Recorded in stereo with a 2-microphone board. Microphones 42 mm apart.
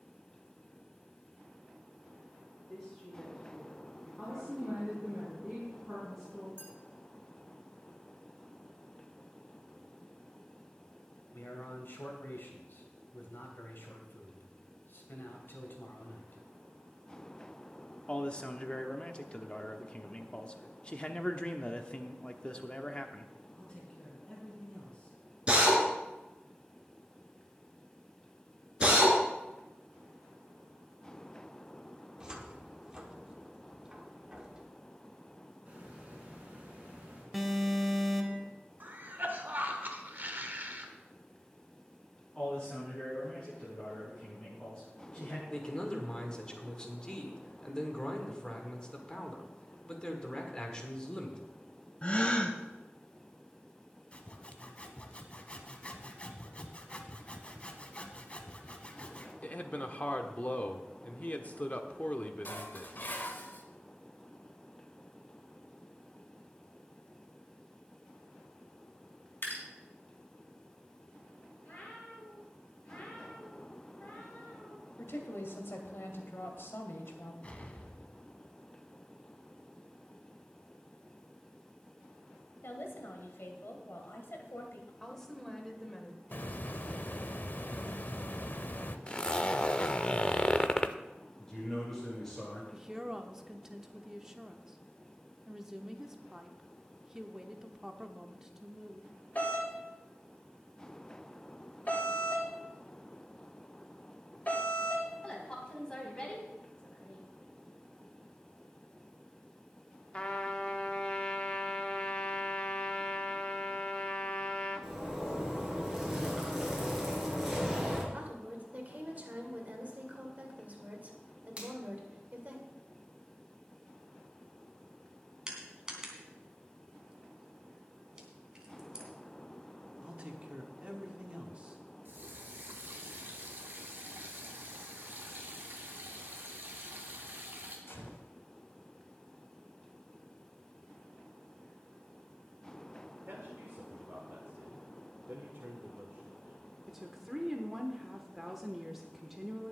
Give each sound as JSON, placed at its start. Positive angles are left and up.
{"t": 2.7, "sound": "a woman speaking", "side_deg": 5, "distance_m": 6.5}
{"t": 4.2, "sound": "a woman speaking", "side_deg": 0, "distance_m": 5.5}
{"t": 6.6, "sound": "a clink", "side_deg": 50, "distance_m": 5.0}
{"t": 11.3, "sound": "a man speaking", "side_deg": 60, "distance_m": 3.0}
{"t": 18.1, "sound": "a man speaking", "side_deg": 25, "distance_m": 0.9}
{"t": 23.5, "sound": "a man speaking", "side_deg": 25, "distance_m": 5.0}
{"t": 25.5, "sound": "a drill", "side_deg": -25, "distance_m": 3.5}
{"t": 32.2, "sound": "a cupboard door", "side_deg": -20, "distance_m": 1.1}
{"t": 35.7, "sound": "a hiss", "side_deg": -30, "distance_m": 5.0}
{"t": 37.3, "sound": "an alarm", "side_deg": 0, "distance_m": 1.3}
{"t": 38.8, "sound": "a cough", "side_deg": -50, "distance_m": 1.8}
{"t": 42.4, "sound": "a man speaking", "side_deg": 15, "distance_m": 5.5}
{"t": 45.5, "sound": "a man speaking", "side_deg": 25, "distance_m": 1.8}
{"t": 52.0, "sound": "a gasp", "side_deg": 30, "distance_m": 1.1}
{"t": 54.1, "sound": "sawing", "side_deg": 30, "distance_m": 1.1}
{"t": 59.4, "sound": "a man speaking", "side_deg": 40, "distance_m": 1.0}
{"t": 62.5, "sound": "dishes clattering", "side_deg": 50, "distance_m": 1.3}
{"t": 69.4, "sound": "dripping", "side_deg": 60, "distance_m": 4.0}
{"t": 71.6, "sound": "a cat meowing", "side_deg": 40, "distance_m": 3.5}
{"t": 75.0, "sound": "a woman speaking", "side_deg": 65, "distance_m": 2.0}
{"t": 77.4, "sound": "an explosion", "side_deg": 30, "distance_m": 1.0}
{"t": 82.6, "sound": "a woman speaking", "side_deg": 70, "distance_m": 2.0}
{"t": 85.0, "sound": "a woman speaking", "side_deg": 10, "distance_m": 2.0}
{"t": 86.3, "sound": "a hiss", "side_deg": 50, "distance_m": 0.7}
{"t": 89.1, "sound": "a zipper", "side_deg": 25, "distance_m": 0.6}
{"t": 91.4, "sound": "a man speaking", "side_deg": 15, "distance_m": 2.5}
{"t": 92.7, "sound": "a woman speaking", "side_deg": -10, "distance_m": 1.0}
{"t": 99.3, "sound": "a doorbell", "side_deg": 40, "distance_m": 3.0}
{"t": 105.2, "sound": "a woman speaking", "side_deg": 20, "distance_m": 4.0}
{"t": 110.1, "sound": "a trumpet", "side_deg": 25, "distance_m": 0.9}
{"t": 114.8, "sound": "a zipper", "side_deg": -5, "distance_m": 4.0}
{"t": 118.1, "sound": "a woman speaking", "side_deg": -40, "distance_m": 2.5}
{"t": 121.6, "sound": "a finger snap", "side_deg": -30, "distance_m": 3.0}
{"t": 125.5, "sound": "crushing", "side_deg": -15, "distance_m": 2.5}
{"t": 130.0, "sound": "a man speaking", "side_deg": -30, "distance_m": 1.5}
{"t": 132.1, "sound": "a running tap", "side_deg": -60, "distance_m": 2.5}
{"t": 137.9, "sound": "a gunshot", "side_deg": 65, "distance_m": 1.5}
{"t": 143.3, "sound": "a man speaking", "side_deg": -55, "distance_m": 1.6}
{"t": 146.9, "sound": "a woman speaking", "side_deg": -10, "distance_m": 1.0}